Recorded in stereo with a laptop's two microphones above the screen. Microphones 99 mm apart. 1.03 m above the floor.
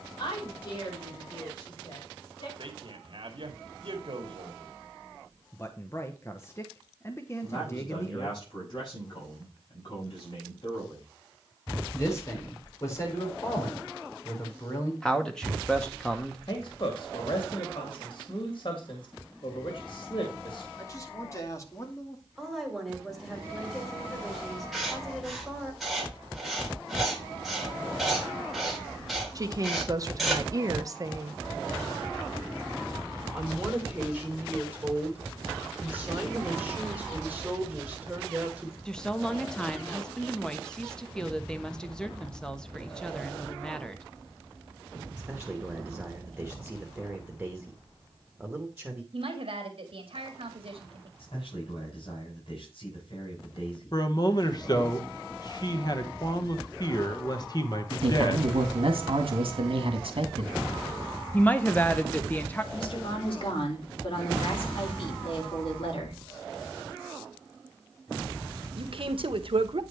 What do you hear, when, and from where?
0.2 s a woman speaking: 45° left (ahead or behind), 5 m
2.6 s a man speaking: 55° right (ahead or behind), 2 m
5.5 s a man speaking: 25° left (ahead or behind), 0.9 m
7.4 s a man speaking: 45° left (ahead or behind), 6.5 m
11.9 s a man speaking: 30° left (ahead or behind), 4 m
15.0 s a man speaking: 5° left (ahead or behind), 0.8 m
16.5 s a man speaking: 55° left (ahead or behind), 1.9 m
20.8 s a man speaking: 35° left (ahead or behind), 2.5 m
22.4 s a woman speaking: centre (ahead or behind), 4 m
24.7 s writing: centre (ahead or behind), 3 m
29.4 s a woman speaking: 35° right (ahead or behind), 0.9 m
33.3 s a woman speaking: 10° right (ahead or behind), 3 m
38.9 s a woman speaking: 5° left (ahead or behind), 1.2 m
45.2 s a man speaking: 15° right (ahead or behind), 0.9 m
49.1 s a woman speaking: 65° right (ahead or behind), 1.8 m
51.2 s a man speaking: 60° left (ahead or behind), 5.5 m
53.9 s a man speaking: 45° left (ahead or behind), 1.0 m
58.0 s a man speaking: 60° right (ahead or behind), 2.0 m
61.3 s a woman speaking: 15° left (ahead or behind), 0.8 m
62.7 s a woman speaking: 60° left (ahead or behind), 3.5 m
68.8 s a man speaking: 60° right (ahead or behind), 0.9 m